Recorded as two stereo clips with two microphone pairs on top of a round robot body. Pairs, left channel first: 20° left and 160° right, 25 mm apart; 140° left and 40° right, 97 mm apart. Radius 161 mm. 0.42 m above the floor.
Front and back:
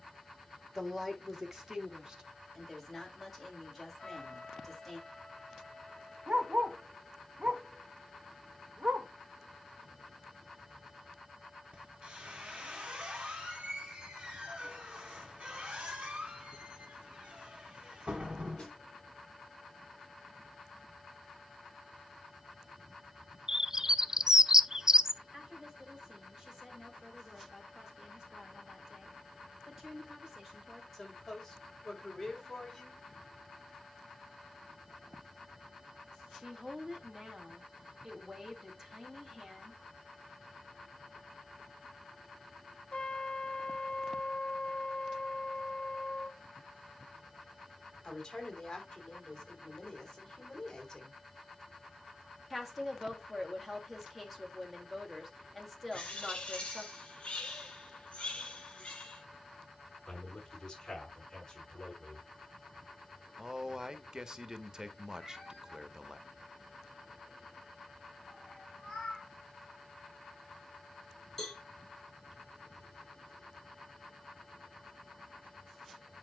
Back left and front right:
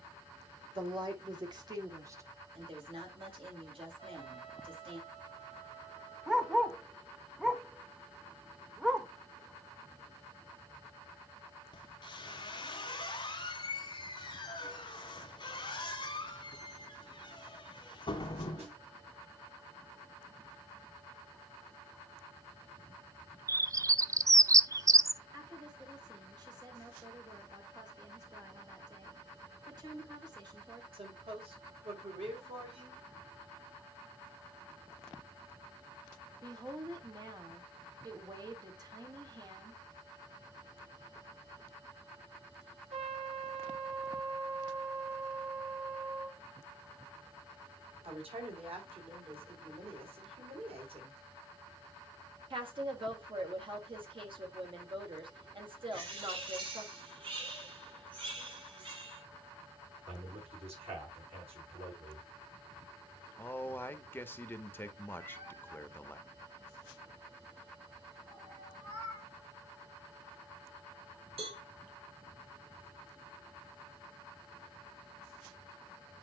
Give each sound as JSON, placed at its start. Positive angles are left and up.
{"t": 0.8, "sound": "a woman speaking", "azimuth_deg": -65, "distance_m": 2.5}
{"t": 2.5, "sound": "a woman speaking", "azimuth_deg": -65, "distance_m": 4.0}
{"t": 4.0, "sound": "a trumpet", "azimuth_deg": -40, "distance_m": 3.5}
{"t": 6.3, "sound": "a dog barking", "azimuth_deg": -125, "distance_m": 0.7}
{"t": 11.7, "sound": "a squeak", "azimuth_deg": 180, "distance_m": 1.2}
{"t": 18.6, "sound": "a snare drum", "azimuth_deg": -35, "distance_m": 6.5}
{"t": 23.5, "sound": "a bird", "azimuth_deg": -80, "distance_m": 0.5}
{"t": 25.3, "sound": "a woman speaking", "azimuth_deg": -85, "distance_m": 3.5}
{"t": 30.9, "sound": "a man speaking", "azimuth_deg": -55, "distance_m": 3.0}
{"t": 36.4, "sound": "a woman speaking", "azimuth_deg": -85, "distance_m": 2.0}
{"t": 42.9, "sound": "a trumpet", "azimuth_deg": -20, "distance_m": 0.8}
{"t": 48.0, "sound": "a woman speaking", "azimuth_deg": -35, "distance_m": 3.0}
{"t": 52.5, "sound": "a woman speaking", "azimuth_deg": -65, "distance_m": 2.0}
{"t": 55.9, "sound": "a bird", "azimuth_deg": -15, "distance_m": 5.5}
{"t": 60.1, "sound": "a man speaking", "azimuth_deg": -45, "distance_m": 6.0}
{"t": 63.4, "sound": "a man speaking", "azimuth_deg": 150, "distance_m": 1.1}
{"t": 65.2, "sound": "a cat meowing", "azimuth_deg": -40, "distance_m": 5.0}
{"t": 71.4, "sound": "a cowbell", "azimuth_deg": -55, "distance_m": 4.0}